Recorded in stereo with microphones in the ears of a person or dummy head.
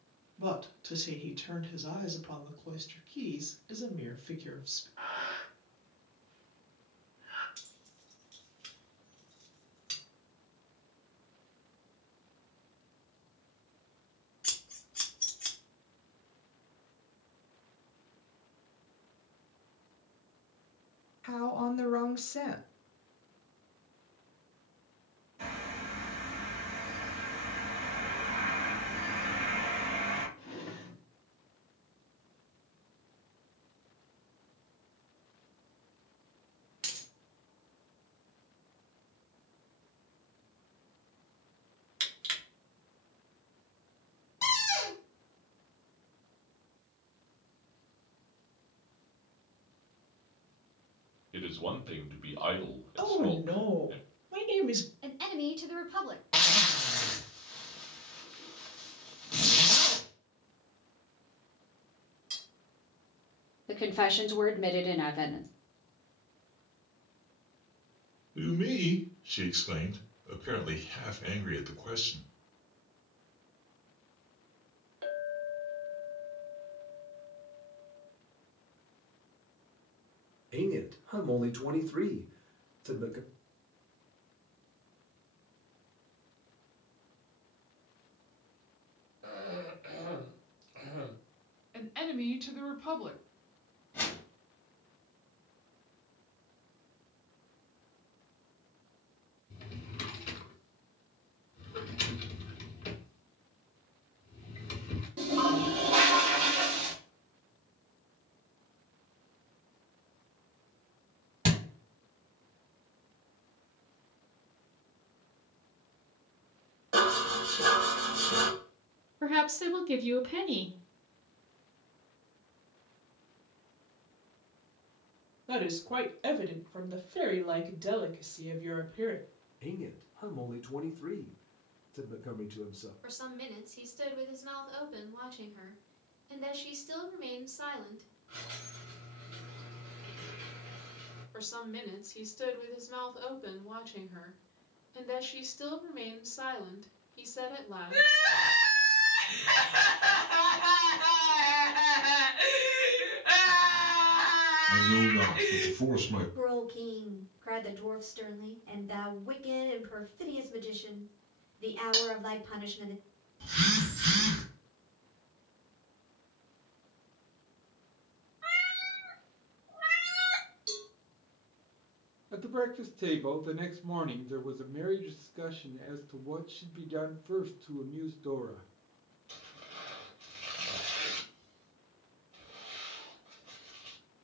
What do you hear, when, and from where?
0.4 s a woman speaking: 35° right (ahead or behind), 1.4 m
5.0 s breathing: 35° right (ahead or behind), 0.9 m
7.6 s keys jangling: 35° right (ahead or behind), 0.5 m
14.4 s scissors: 5° left (ahead or behind), 0.6 m
21.2 s a woman speaking: 65° left (ahead or behind), 0.6 m
25.4 s a bird: 40° right (ahead or behind), 0.9 m
30.4 s a drawer: 25° left (ahead or behind), 0.7 m
36.8 s a dropped coin: 35° right (ahead or behind), 0.5 m
42.0 s crushing: 70° right (ahead or behind), 0.8 m
44.4 s a cupboard door: 10° left (ahead or behind), 1.1 m
51.3 s a man speaking: 30° right (ahead or behind), 0.8 m
53.0 s a woman speaking: 45° right (ahead or behind), 0.8 m
55.0 s a woman speaking: 25° right (ahead or behind), 0.8 m
56.3 s a zipper: centre (ahead or behind), 0.6 m
62.3 s cutlery clinking: 45° right (ahead or behind), 1.6 m
63.7 s a woman speaking: 20° left (ahead or behind), 0.5 m
68.3 s a man speaking: 15° right (ahead or behind), 1.1 m
75.0 s a clink: 65° right (ahead or behind), 0.7 m
80.5 s a man speaking: 60° right (ahead or behind), 1.0 m
89.2 s a cough: 50° right (ahead or behind), 1.5 m
91.7 s a woman speaking: centre (ahead or behind), 0.7 m
93.9 s a whoosh: 5° left (ahead or behind), 1.0 m
99.5 s a drawer: 40° left (ahead or behind), 1.1 m
105.2 s a toilet flushing: 40° right (ahead or behind), 0.9 m
111.5 s a thud: 45° right (ahead or behind), 1.8 m
116.9 s dishes clattering: 55° right (ahead or behind), 1.0 m
119.2 s a woman speaking: 30° right (ahead or behind), 0.5 m
125.5 s a woman speaking: 30° right (ahead or behind), 1.2 m
129.6 s a man speaking: 40° left (ahead or behind), 0.7 m
133.0 s a woman speaking: 80° right, 1.3 m
138.3 s a squeak: 45° right (ahead or behind), 1.3 m
141.3 s a woman speaking: 10° left (ahead or behind), 0.9 m
147.9 s crying: 75° right (ahead or behind), 1.4 m
154.7 s a man speaking: 65° right (ahead or behind), 1.6 m
156.3 s a woman speaking: 60° right (ahead or behind), 1.4 m
161.9 s cutlery clinking: 30° right (ahead or behind), 0.5 m
163.4 s a phone buzzing: 65° right (ahead or behind), 1.1 m
168.4 s a cat meowing: 65° right (ahead or behind), 1.2 m
170.7 s a cowbell: 40° right (ahead or behind), 1.6 m
172.3 s a man speaking: 25° right (ahead or behind), 0.5 m
179.3 s tearing paper: 30° right (ahead or behind), 0.7 m